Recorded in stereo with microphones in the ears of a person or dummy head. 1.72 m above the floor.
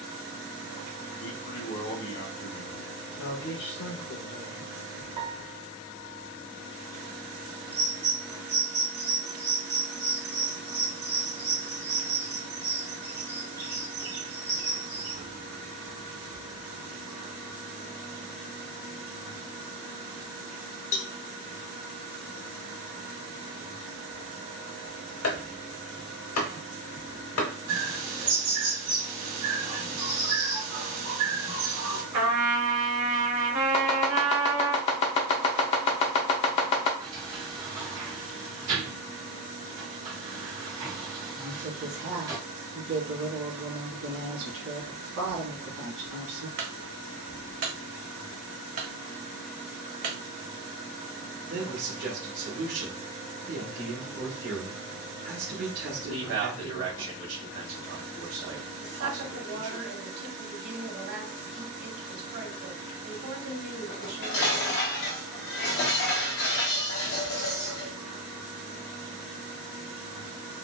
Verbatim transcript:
Ik wil niet aan doen. Nou, die is dan goed. This hat and gave the little old woman the bananas, which were at the bottom of the bunch also. Then we suggest a solution. The idea or theory has to be tested. Leave out the direction, which depends upon foresight. The suck of the water and the tip of the beginning of the last steep pitch was vertical, and Thornton knew that the ship was...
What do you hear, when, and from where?
1.2 s a man speaking: 60° left (ahead or behind), 1.1 m
3.2 s a man speaking: 65° left (ahead or behind), 0.8 m
5.2 s a piano: 60° right (ahead or behind), 1.1 m
7.7 s a bird: 20° right (ahead or behind), 1.8 m
20.9 s a cowbell: 40° left (ahead or behind), 0.5 m
25.2 s chopping: 75° left (ahead or behind), 1.0 m
27.7 s a bird: 80° right, 2 m
32.1 s a trumpet: 85° right, 2 m
33.7 s chopping: 30° left (ahead or behind), 0.6 m
37.0 s a sliding door: 40° right (ahead or behind), 1.4 m
41.4 s a woman speaking: 70° right (ahead or behind), 1.9 m
46.6 s a clunk: 45° right (ahead or behind), 0.8 m
51.5 s a man speaking: 60° right (ahead or behind), 1.1 m
56.0 s a man speaking: 75° right (ahead or behind), 1.9 m
58.8 s a woman speaking: 80° right, 2 m
63.9 s dishes clattering: 60° left (ahead or behind), 1.3 m